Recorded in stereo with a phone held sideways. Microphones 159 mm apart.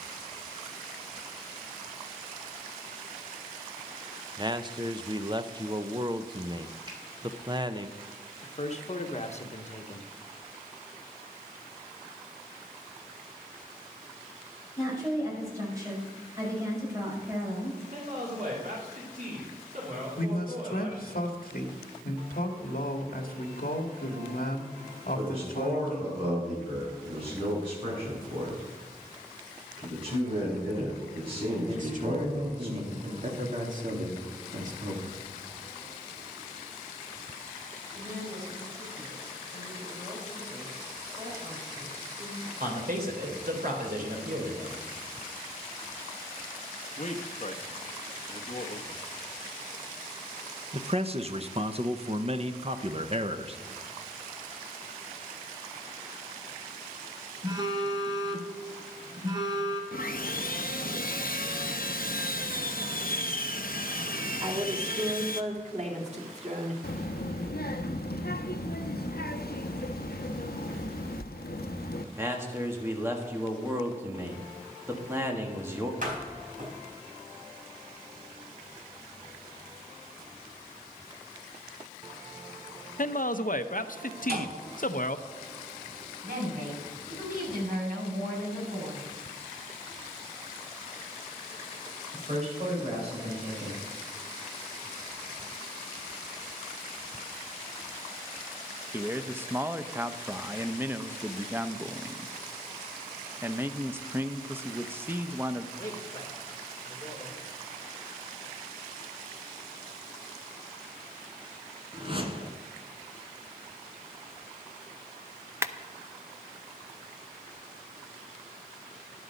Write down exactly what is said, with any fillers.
Masters, we left you a world to make. The planning. The first photographs have been taken. Naturally, at this juncture, I began to draw a parallel. Ten miles away, perhaps fifteen. Somewhere. We must tread softly and talk low as we go through the land of the torn above the earth. There was no expression for it. To the two men in it, it seemed to be torn. I suppose. On the face of it, the proposition appeared. The press is responsible for many popular errors. I would experience both claimants to the throne. Masters, we left you a world to make. The planning was yours. Ten miles away, perhaps fifteen, somewhere else. Henry, you believed in her no more than the boy. The first photographs have been taken. Here, the smaller catfly and minnows would began going, and making sprinkles would seize one of them.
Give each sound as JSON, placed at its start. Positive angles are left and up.
{"t": 4.4, "sound": "a man speaking", "side_deg": -30, "distance_m": 0.6}
{"t": 6.9, "sound": "a finger snap", "side_deg": -30, "distance_m": 3.0}
{"t": 8.4, "sound": "a man speaking", "side_deg": 45, "distance_m": 1.1}
{"t": 14.8, "sound": "a woman speaking", "side_deg": -20, "distance_m": 6.0}
{"t": 17.9, "sound": "a man speaking", "side_deg": -70, "distance_m": 2.5}
{"t": 20.2, "sound": "a man speaking", "side_deg": 65, "distance_m": 1.9}
{"t": 25.1, "sound": "a man speaking", "side_deg": -35, "distance_m": 6.5}
{"t": 31.7, "sound": "a man speaking", "side_deg": -55, "distance_m": 2.5}
{"t": 37.9, "sound": "a woman speaking", "side_deg": -20, "distance_m": 5.5}
{"t": 42.6, "sound": "a man speaking", "side_deg": -70, "distance_m": 3.0}
{"t": 47.0, "sound": "a man speaking", "side_deg": 50, "distance_m": 1.1}
{"t": 50.7, "sound": "a man speaking", "side_deg": -40, "distance_m": 0.7}
{"t": 57.4, "sound": "a phone buzzing", "side_deg": -30, "distance_m": 2.0}
{"t": 59.9, "sound": "sawing", "side_deg": 65, "distance_m": 0.8}
{"t": 64.4, "sound": "a woman speaking", "side_deg": -45, "distance_m": 2.5}
{"t": 66.8, "sound": "a child speaking", "side_deg": 80, "distance_m": 0.7}
{"t": 72.2, "sound": "a man speaking", "side_deg": -15, "distance_m": 1.6}
{"t": 76.0, "sound": "a door slam", "side_deg": -60, "distance_m": 4.5}
{"t": 83.0, "sound": "a man speaking", "side_deg": 60, "distance_m": 0.6}
{"t": 84.3, "sound": "a thud", "side_deg": -85, "distance_m": 5.0}
{"t": 86.2, "sound": "a woman speaking", "side_deg": -65, "distance_m": 5.5}
{"t": 92.1, "sound": "a man speaking", "side_deg": -40, "distance_m": 4.0}
{"t": 98.9, "sound": "a man speaking", "side_deg": -15, "distance_m": 0.6}
{"t": 105.8, "sound": "a man speaking", "side_deg": 20, "distance_m": 3.5}
{"t": 111.9, "sound": "a whoosh", "side_deg": -35, "distance_m": 1.7}
{"t": 115.6, "sound": "a clap", "side_deg": -15, "distance_m": 0.6}